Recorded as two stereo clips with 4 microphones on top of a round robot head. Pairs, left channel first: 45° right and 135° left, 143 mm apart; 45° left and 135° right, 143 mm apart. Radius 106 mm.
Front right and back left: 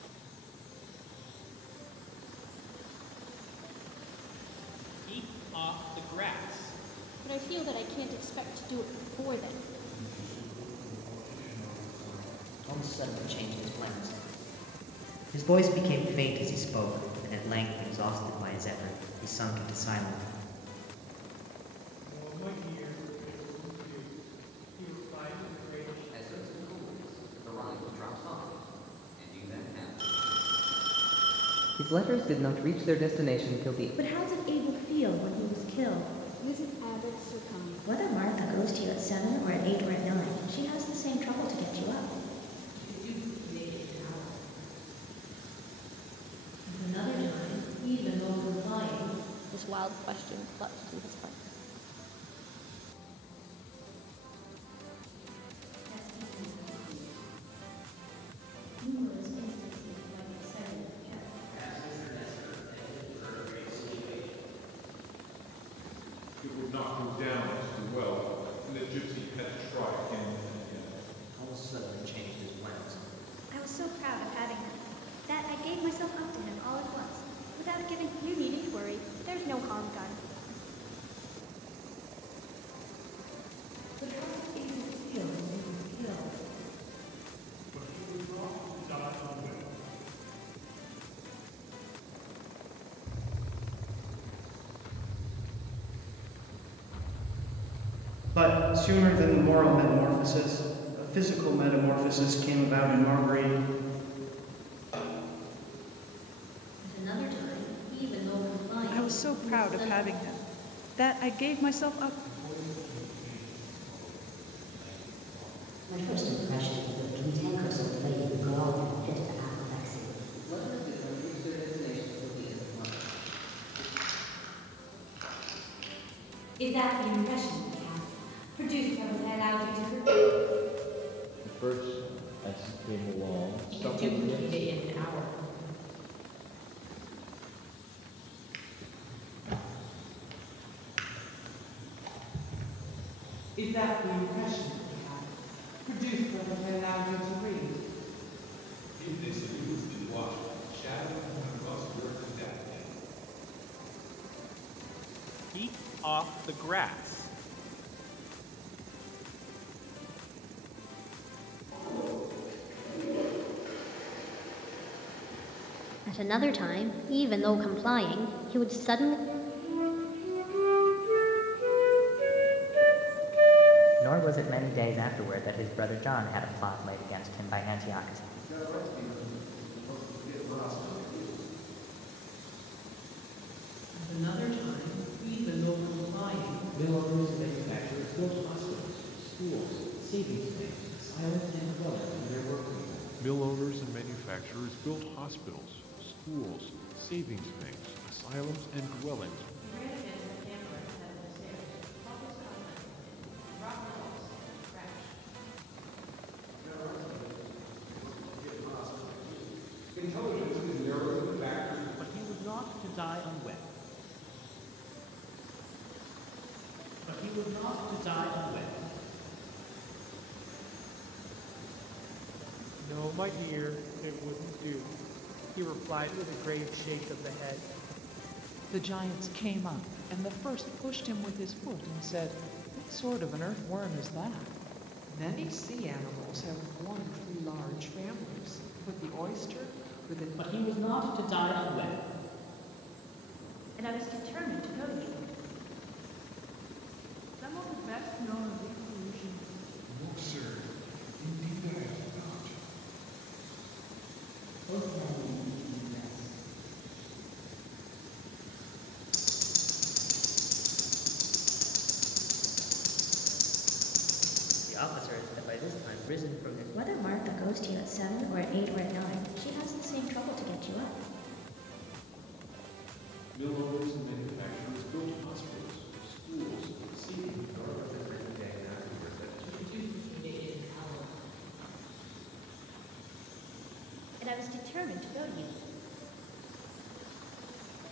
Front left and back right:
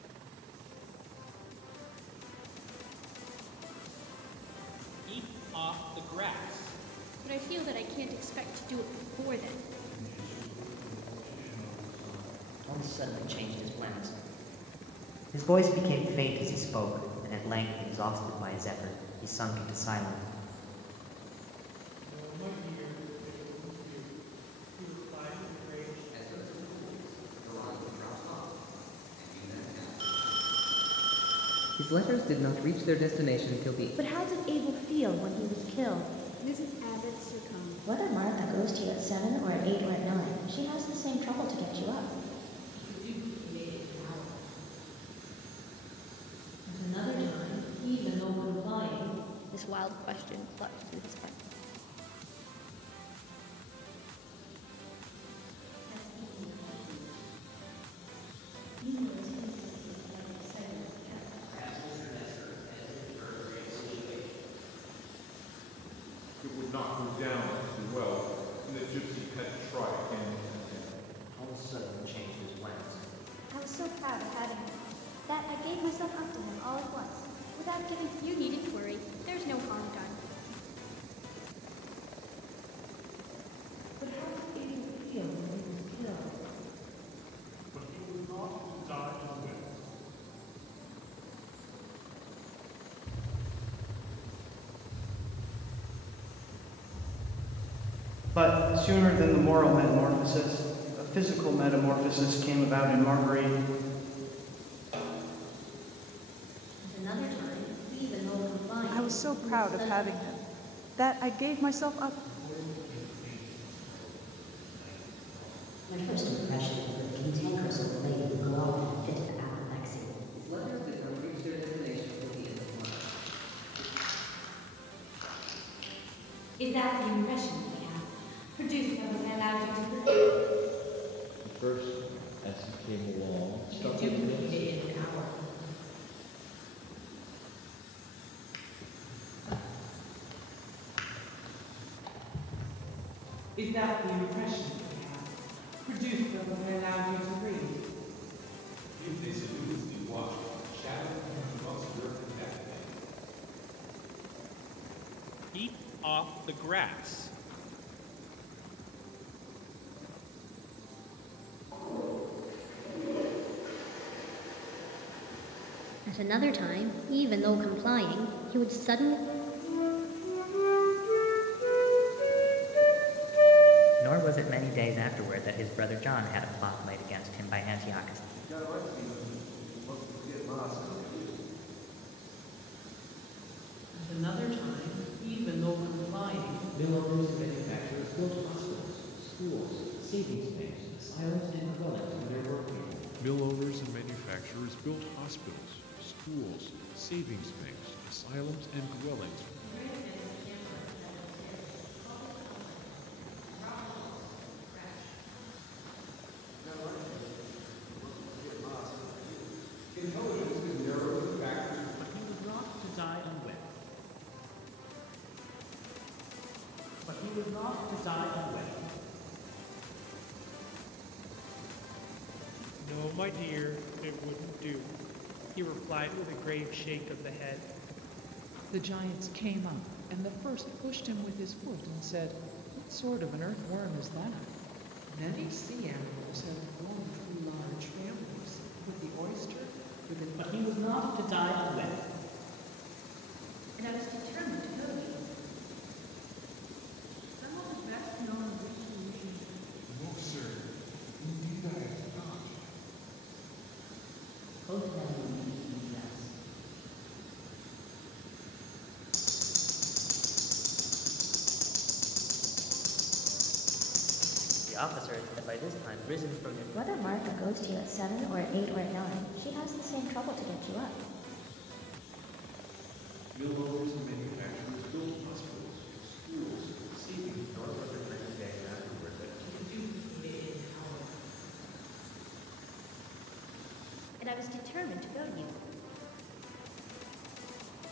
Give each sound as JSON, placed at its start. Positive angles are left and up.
{"t": 5.1, "sound": "a man speaking", "azimuth_deg": -80, "distance_m": 1.2}
{"t": 7.2, "sound": "a woman speaking", "azimuth_deg": -105, "distance_m": 0.9}
{"t": 9.9, "sound": "a man speaking", "azimuth_deg": -5, "distance_m": 4.0}
{"t": 12.6, "sound": "a man speaking", "azimuth_deg": -95, "distance_m": 1.7}
{"t": 15.3, "sound": "a man speaking", "azimuth_deg": -25, "distance_m": 1.5}
{"t": 22.0, "sound": "a woman speaking", "azimuth_deg": -90, "distance_m": 1.7}
{"t": 26.1, "sound": "a man speaking", "azimuth_deg": 40, "distance_m": 3.5}
{"t": 30.0, "sound": "a phone ringing", "azimuth_deg": 180, "distance_m": 0.9}
{"t": 31.8, "sound": "a man speaking", "azimuth_deg": 50, "distance_m": 0.5}
{"t": 34.0, "sound": "a woman speaking", "azimuth_deg": -40, "distance_m": 0.8}
{"t": 36.4, "sound": "a woman speaking", "azimuth_deg": 15, "distance_m": 0.7}
{"t": 37.9, "sound": "a woman speaking", "azimuth_deg": -70, "distance_m": 1.7}
{"t": 42.7, "sound": "a woman speaking", "azimuth_deg": -60, "distance_m": 6.0}
{"t": 46.7, "sound": "a woman speaking", "azimuth_deg": -10, "distance_m": 2.0}
{"t": 49.5, "sound": "a woman speaking", "azimuth_deg": 80, "distance_m": 0.7}
{"t": 55.9, "sound": "a woman speaking", "azimuth_deg": 180, "distance_m": 3.0}
{"t": 61.4, "sound": "a man speaking", "azimuth_deg": -25, "distance_m": 5.0}
{"t": 66.4, "sound": "a man speaking", "azimuth_deg": -30, "distance_m": 1.9}
{"t": 71.3, "sound": "a man speaking", "azimuth_deg": 125, "distance_m": 3.0}
{"t": 73.5, "sound": "a woman speaking", "azimuth_deg": 160, "distance_m": 1.2}
{"t": 78.2, "sound": "a woman speaking", "azimuth_deg": 55, "distance_m": 0.8}
{"t": 84.0, "sound": "a woman speaking", "azimuth_deg": -10, "distance_m": 1.6}
{"t": 87.7, "sound": "a man speaking", "azimuth_deg": 140, "distance_m": 4.5}
{"t": 93.1, "sound": "an explosion", "azimuth_deg": 140, "distance_m": 2.5}
{"t": 98.3, "sound": "a man speaking", "azimuth_deg": 145, "distance_m": 2.5}
{"t": 104.9, "sound": "a snare drum", "azimuth_deg": -105, "distance_m": 1.4}
{"t": 106.8, "sound": "a woman speaking", "azimuth_deg": -30, "distance_m": 3.0}
{"t": 108.9, "sound": "a woman speaking", "azimuth_deg": -65, "distance_m": 0.6}
{"t": 112.2, "sound": "a man speaking", "azimuth_deg": 80, "distance_m": 6.0}
{"t": 115.9, "sound": "a woman speaking", "azimuth_deg": 90, "distance_m": 3.5}
{"t": 120.4, "sound": "a man speaking", "azimuth_deg": -100, "distance_m": 3.0}
{"t": 122.8, "sound": "crumpling", "azimuth_deg": 100, "distance_m": 3.5}
{"t": 126.6, "sound": "a woman speaking", "azimuth_deg": 5, "distance_m": 3.5}
{"t": 130.1, "sound": "a cowbell", "azimuth_deg": 170, "distance_m": 3.5}
{"t": 131.4, "sound": "a man speaking", "azimuth_deg": 20, "distance_m": 0.9}
{"t": 133.7, "sound": "a woman speaking", "azimuth_deg": 45, "distance_m": 3.5}
{"t": 138.5, "sound": "a drawer", "azimuth_deg": 105, "distance_m": 0.7}
{"t": 143.6, "sound": "a woman speaking", "azimuth_deg": -85, "distance_m": 2.5}
{"t": 148.9, "sound": "a man speaking", "azimuth_deg": -60, "distance_m": 4.5}
{"t": 155.5, "sound": "a man speaking", "azimuth_deg": 25, "distance_m": 0.5}
{"t": 161.7, "sound": "a toilet flushing", "azimuth_deg": -25, "distance_m": 3.5}
{"t": 166.1, "sound": "a woman speaking", "azimuth_deg": -135, "distance_m": 0.7}
{"t": 169.3, "sound": "a flute", "azimuth_deg": 95, "distance_m": 0.7}
{"t": 174.0, "sound": "a man speaking", "azimuth_deg": 20, "distance_m": 0.8}
{"t": 178.3, "sound": "a man speaking", "azimuth_deg": -25, "distance_m": 3.0}
{"t": 183.9, "sound": "a woman speaking", "azimuth_deg": -45, "distance_m": 3.5}
{"t": 186.8, "sound": "a man speaking", "azimuth_deg": 0, "distance_m": 1.5}
{"t": 193.2, "sound": "a man speaking", "azimuth_deg": 35, "distance_m": 0.6}
{"t": 199.6, "sound": "a woman speaking", "azimuth_deg": 45, "distance_m": 3.0}
{"t": 206.5, "sound": "a man speaking", "azimuth_deg": 115, "distance_m": 3.5}
{"t": 209.9, "sound": "a man speaking", "azimuth_deg": 75, "distance_m": 5.5}
{"t": 212.0, "sound": "a man speaking", "azimuth_deg": 35, "distance_m": 0.8}
{"t": 217.1, "sound": "a man speaking", "azimuth_deg": 115, "distance_m": 2.0}
{"t": 222.8, "sound": "a woman speaking", "azimuth_deg": 65, "distance_m": 0.7}
{"t": 228.7, "sound": "a woman speaking", "azimuth_deg": -130, "distance_m": 0.7}
{"t": 235.1, "sound": "a woman speaking", "azimuth_deg": -140, "distance_m": 1.4}
{"t": 240.4, "sound": "a man speaking", "azimuth_deg": -95, "distance_m": 2.5}
{"t": 243.8, "sound": "a woman speaking", "azimuth_deg": -145, "distance_m": 2.5}
{"t": 247.4, "sound": "a woman speaking", "azimuth_deg": -140, "distance_m": 1.3}
{"t": 249.9, "sound": "a man speaking", "azimuth_deg": 115, "distance_m": 2.0}
{"t": 254.7, "sound": "a man speaking", "azimuth_deg": -35, "distance_m": 2.0}
{"t": 259.1, "sound": "ticking", "azimuth_deg": -25, "distance_m": 1.4}
{"t": 264.7, "sound": "a man speaking", "azimuth_deg": -45, "distance_m": 1.3}
{"t": 266.7, "sound": "a woman speaking", "azimuth_deg": -25, "distance_m": 1.4}
{"t": 273.4, "sound": "a man speaking", "azimuth_deg": -100, "distance_m": 2.5}
{"t": 277.5, "sound": "a man speaking", "azimuth_deg": 135, "distance_m": 3.0}
{"t": 279.4, "sound": "a woman speaking", "azimuth_deg": 75, "distance_m": 5.5}
{"t": 284.2, "sound": "a woman speaking", "azimuth_deg": 90, "distance_m": 1.0}